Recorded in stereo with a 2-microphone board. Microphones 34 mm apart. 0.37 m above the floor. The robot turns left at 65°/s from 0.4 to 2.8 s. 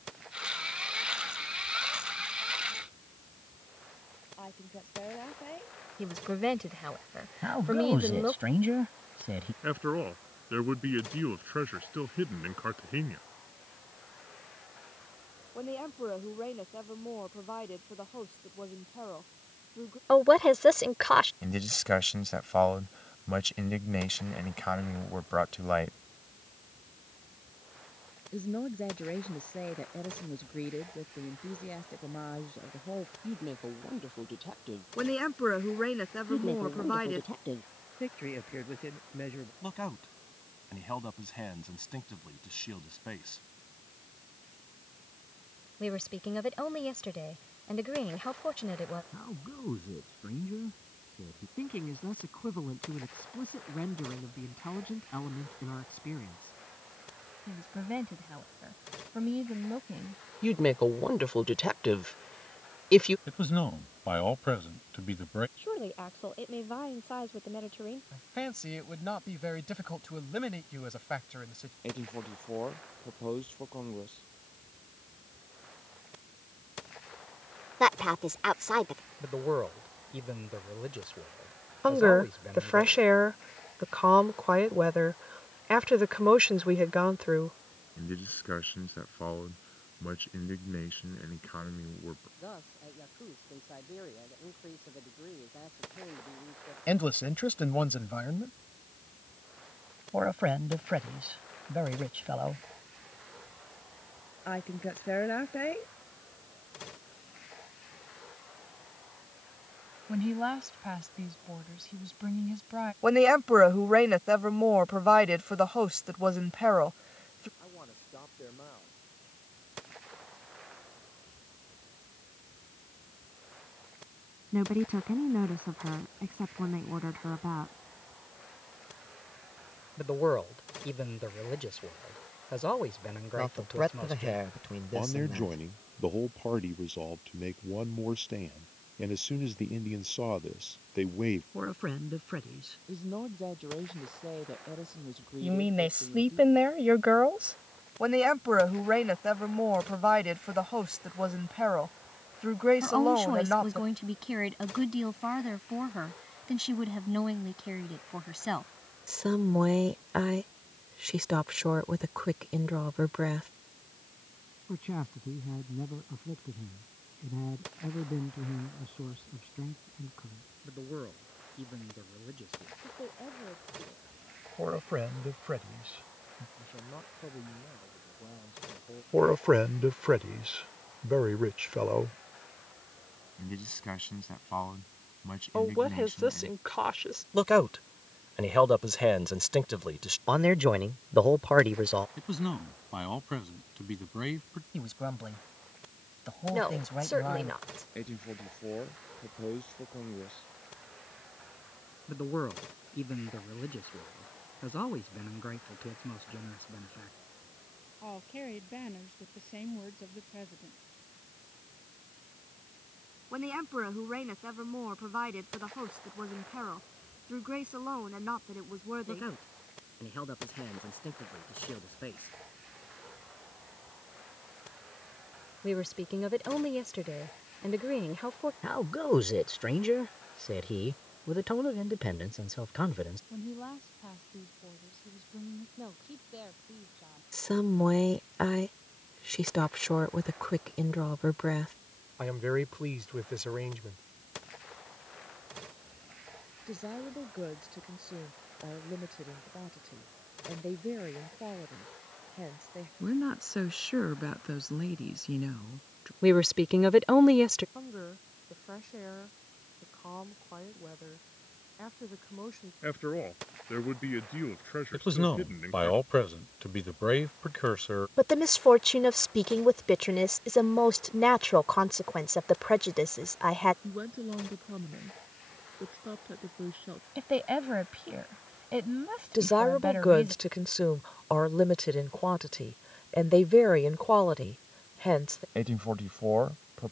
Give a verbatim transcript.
I think that's fair enough, eh? He was prevented, however. How from goes even it, look stranger? Said he. After all, there would be a deal of treasure still hidden in Cartagena. When the Emperor who reigneth evermore provided for the host that was in peril. Oh, what has this in caution? In the discussions that followed, much indignation and economy were brought to light. It is no exaggeration to say that Edison was greeted with the enthusiastic homage of the whole. You'd make a wonderful detective. When the Emperor who reigneth evermore provided. Detective. Victory appeared within measurable. Look out! And he held up his hands instinctively to shield his face. We were speaking of it only yesterday, and agreeing how fortunate it was. How goes it, stranger? The thinking is thus equivalent to an explicit rendering of the intelligent element in our experience. He was prevented, however, from even looking. You'd make a wonderful detective. If you... It was known by all present to be the break. Surely, Axel, it may vie in size with the Mediterranean. I fancy it would not be very difficult to eliminate you as a factor in the situation. eighteen forty-four, proposed for Congress. That path is outside the... But the world, even the religious world, hunger, the fresh air, the calm, quiet weather, after the commotions we had gone through. In the discussions that followed, much indignation and economy were... Thus, at Yakutsk in Siberia, the increase of a degree is ascertained to be reached at... Endless interest in one's environment? Or a friend of Freddy's, very rich fellow. I think that's fair enough, eh? When he last passed these borders, he was bringing his bride. When the Emperor who reigneth evermore provided for the host that was in peril. I want to stop their mouths. Nobody took any notice of her, except when they ordered her about. But the world, even the religious world, has always been ungrateful to its most. Not the breadth of a hair between this and that. On their joining, the whole party resolved to make one more stand. And as soon as the Indians saw this, they waved. For a friend of Freddy's. It is no exaggeration to say that Edison was greeted. You mean they sleep in there, your girls? When the Emperor who reigneth evermore provided for the host that was in peril, through grace alone, her own choice was going to be carried a good deal farther for her than she would have knowingly carried it for herself. Some way, I... She stopped short with a quick indraw of her breath. For chastity had never afflicted him. It had ever been to him a source of strength and courage. But the world, even the religious world. If they ever appear. For a friend of Freddy's. I shall not trouble you now with the grounds for whole. For a friend of Freddy's, very rich fellow. In the discussions that followed, much indignation. Oh, what has this incautious? Look out! And he held up his hands instinctively to... On their joining, the whole party resolved. It was known by all present to be the brave... He was grumbling. The whole no, thing's right certainly not. eighteen forty-four, proposed for Congress. But the world, even the religious world, has always been ungrateful to its most generous benefactor. All carried banners with the same words of the President. When the Emperor who reigneth evermore provided for the host that was in peril, through grace alone and not that it was worthy. Look out! And he held up his hands instinctively to shield his face. We were speaking of it only yesterday, and agreeing how for... How goes it, stranger? Said he, with a tone of independence and self-confidence. When he last passed these borders, he was bringing... No, keep there, please, John. Some way, I... She stopped short with a quick indraw of her breath. I am very pleased with this arrangement. Desirable goods to consume are limited in quantity, and they vary in quality. Hence, they... We're not so sure about those ladies, you know. We were speaking of it only yesterday. Hunger, the fresh air, the calm, quiet weather, after the commotion... After all, there would be a deal of treasure. It was known by all present to be the brave precursor... But the misfortune of speaking with bitterness is a most natural consequence of the prejudices I had... He went along the promenade, but stopped at the first shelf. If they ever appear... It must Desirable goods reason. to consume are limited in quantity, and they vary in quality. Hence, eighteen forty-four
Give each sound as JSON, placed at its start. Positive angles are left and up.
{"t": 4.4, "sound": "a woman speaking", "side_deg": 55}
{"t": 6.0, "sound": "a woman speaking", "side_deg": -10}
{"t": 7.4, "sound": "a man speaking", "side_deg": -60}
{"t": 9.6, "sound": "a man speaking", "side_deg": -65}
{"t": 15.6, "sound": "a woman speaking", "side_deg": 45}
{"t": 20.1, "sound": "a woman speaking", "side_deg": 5}
{"t": 21.4, "sound": "a man speaking", "side_deg": 10}
{"t": 28.3, "sound": "a woman speaking", "side_deg": 40}
{"t": 33.2, "sound": "a woman speaking", "side_deg": 0}
{"t": 35.0, "sound": "a woman speaking", "side_deg": 20}
{"t": 36.3, "sound": "a woman speaking", "side_deg": 45}
{"t": 38.0, "sound": "a man speaking", "side_deg": 55}
{"t": 39.6, "sound": "a man speaking", "side_deg": 30}
{"t": 45.8, "sound": "a woman speaking", "side_deg": 30}
{"t": 49.1, "sound": "a man speaking", "side_deg": 70}
{"t": 51.6, "sound": "a man speaking", "side_deg": 55}
{"t": 57.5, "sound": "a woman speaking", "side_deg": -35}
{"t": 60.4, "sound": "a woman speaking", "side_deg": 25}
{"t": 63.3, "sound": "a man speaking", "side_deg": 55}
{"t": 65.6, "sound": "a woman speaking", "side_deg": 60}
{"t": 68.1, "sound": "a man speaking", "side_deg": 20}
{"t": 71.8, "sound": "a man speaking", "side_deg": 35}
{"t": 77.8, "sound": "a woman speaking", "side_deg": -20}
{"t": 79.2, "sound": "a man speaking", "side_deg": -35}
{"t": 81.8, "sound": "a woman speaking", "side_deg": -35}
{"t": 88.0, "sound": "a man speaking", "side_deg": 70}
{"t": 92.4, "sound": "a man speaking", "side_deg": 70}
{"t": 96.9, "sound": "a man speaking", "side_deg": 55}
{"t": 100.1, "sound": "a man speaking", "side_deg": -45}
{"t": 104.5, "sound": "a woman speaking", "side_deg": 75}
{"t": 110.1, "sound": "a woman speaking", "side_deg": -20}
{"t": 113.0, "sound": "a woman speaking", "side_deg": -20}
{"t": 117.6, "sound": "a man speaking", "side_deg": 80}
{"t": 124.5, "sound": "a woman speaking", "side_deg": -55}
{"t": 130.0, "sound": "a man speaking", "side_deg": 30}
{"t": 133.4, "sound": "a man speaking", "side_deg": -20}
{"t": 134.9, "sound": "a man speaking", "side_deg": -10}
{"t": 141.5, "sound": "a man speaking", "side_deg": -10}
{"t": 142.9, "sound": "a woman speaking", "side_deg": -20}
{"t": 145.4, "sound": "a woman speaking", "side_deg": -40}
{"t": 148.0, "sound": "a woman speaking", "side_deg": -25}
{"t": 152.8, "sound": "a woman speaking", "side_deg": -10}
{"t": 159.1, "sound": "a woman speaking", "side_deg": -20}
{"t": 164.7, "sound": "a man speaking", "side_deg": 35}
{"t": 170.6, "sound": "a man speaking", "side_deg": -25}
{"t": 172.8, "sound": "a woman speaking", "side_deg": 80}
{"t": 174.6, "sound": "a man speaking", "side_deg": -45}
{"t": 176.6, "sound": "a man speaking", "side_deg": 70}
{"t": 179.1, "sound": "a man speaking", "side_deg": -30}
{"t": 183.4, "sound": "a man speaking", "side_deg": 40}
{"t": 185.5, "sound": "a woman speaking", "side_deg": -15}
{"t": 187.3, "sound": "a man speaking", "side_deg": -15}
{"t": 190.3, "sound": "a man speaking", "side_deg": -30}
{"t": 192.2, "sound": "a man speaking", "side_deg": -10}
{"t": 194.7, "sound": "a man speaking", "side_deg": 10}
{"t": 196.5, "sound": "a woman speaking", "side_deg": -10}
{"t": 197.9, "sound": "a man speaking", "side_deg": 35}
{"t": 202.1, "sound": "a man speaking", "side_deg": 65}
{"t": 208.0, "sound": "a woman speaking", "side_deg": 40}
{"t": 213.3, "sound": "a woman speaking", "side_deg": -40}
{"t": 219.1, "sound": "a man speaking", "side_deg": 65}
{"t": 225.6, "sound": "a woman speaking", "side_deg": -5}
{"t": 228.6, "sound": "a man speaking", "side_deg": 20}
{"t": 233.3, "sound": "a woman speaking", "side_deg": 35}
{"t": 235.8, "sound": "a woman speaking", "side_deg": -40}
{"t": 237.3, "sound": "a woman speaking", "side_deg": 15}
{"t": 242.2, "sound": "a man speaking", "side_deg": -20}
{"t": 246.7, "sound": "a woman speaking", "side_deg": -25}
{"t": 253.0, "sound": "a woman speaking", "side_deg": -10}
{"t": 256.2, "sound": "a woman speaking", "side_deg": -10}
{"t": 257.8, "sound": "a woman speaking", "side_deg": 10}
{"t": 262.8, "sound": "a man speaking", "side_deg": 55}
{"t": 264.9, "sound": "a man speaking", "side_deg": 30}
{"t": 268.2, "sound": "a woman speaking", "side_deg": 10}
{"t": 273.8, "sound": "a woman speaking", "side_deg": -50}
{"t": 277.1, "sound": "a woman speaking", "side_deg": -35}
{"t": 279.3, "sound": "a woman speaking", "side_deg": 20}
{"t": 285.6, "sound": "a man speaking", "side_deg": -40}